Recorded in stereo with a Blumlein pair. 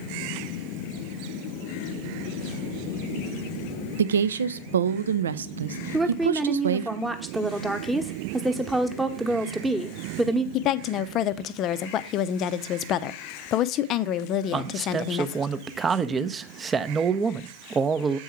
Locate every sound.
4.0 s a woman speaking: 70° right, 0.5 m
5.9 s a woman speaking: 5° right, 1.1 m
10.5 s a woman speaking: 35° left, 0.6 m
14.5 s a man speaking: 15° right, 0.7 m